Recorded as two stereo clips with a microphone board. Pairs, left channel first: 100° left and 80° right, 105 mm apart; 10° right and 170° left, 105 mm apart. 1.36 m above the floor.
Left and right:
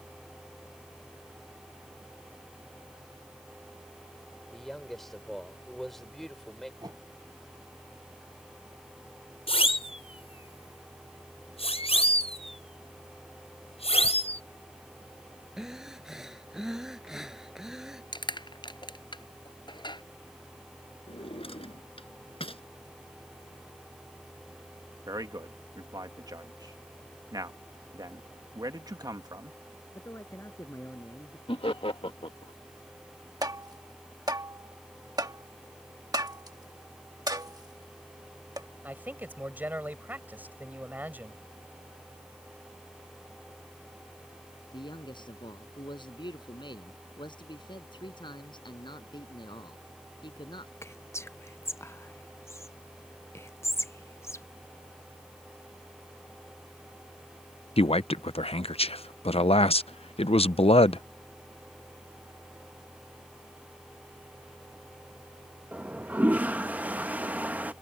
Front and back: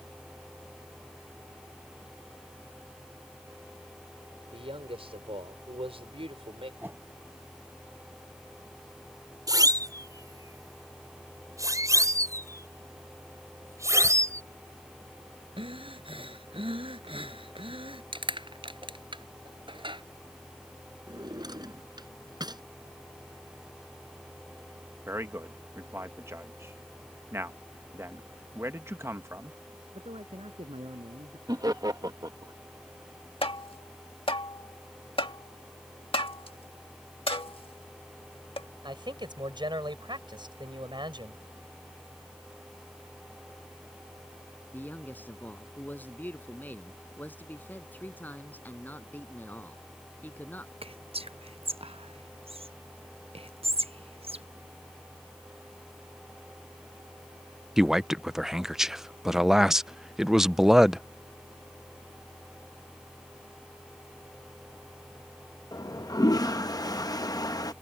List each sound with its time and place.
4.5 s a man speaking: 170° right
6.8 s a whoosh: 125° right
9.5 s a siren: 120° left; by 14.4 s 110° left
15.6 s breathing: 165° right
18.1 s crushing: 140° left
21.1 s a drawer: 125° left
25.1 s a man speaking: 125° right
29.9 s a man speaking: 165° left
31.5 s laughter: 120° left
33.4 s tapping: 30° right
38.8 s a man speaking: 150° right
44.7 s a man speaking: 60° left
50.8 s whispering: 160° left
57.8 s a man speaking: 85° left
65.7 s a toilet flushing: 10° right